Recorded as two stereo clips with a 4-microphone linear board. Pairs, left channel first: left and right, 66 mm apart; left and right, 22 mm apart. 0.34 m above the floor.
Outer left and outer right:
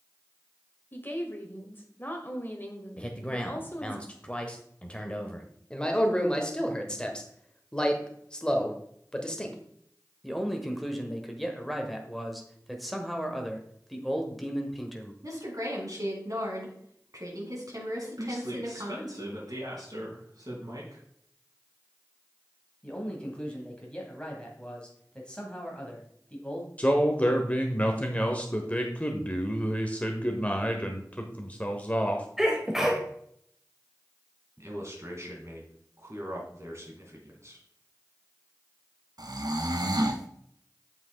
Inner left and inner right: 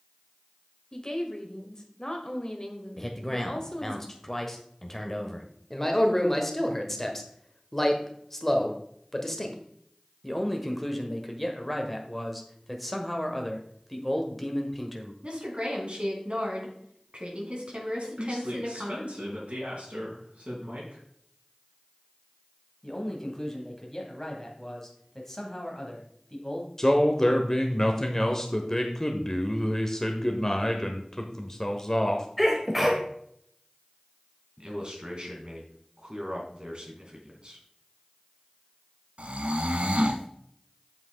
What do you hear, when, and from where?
0.9 s a woman speaking: 30° left (ahead or behind), 1.7 m
3.0 s a man speaking: 15° left (ahead or behind), 1.0 m
5.7 s a man speaking: 10° left (ahead or behind), 1.4 m
10.2 s a man speaking: centre (ahead or behind), 1.3 m
15.2 s a woman speaking: 60° right (ahead or behind), 3 m
18.0 s a woman speaking: 80° right, 5 m
22.8 s a man speaking: 15° left (ahead or behind), 1.8 m
26.8 s a man speaking: 20° left (ahead or behind), 1.0 m
32.4 s a sneeze: 5° right (ahead or behind), 1.1 m
34.6 s a man speaking: 45° right (ahead or behind), 2.5 m
39.2 s snoring: 80° right, 0.9 m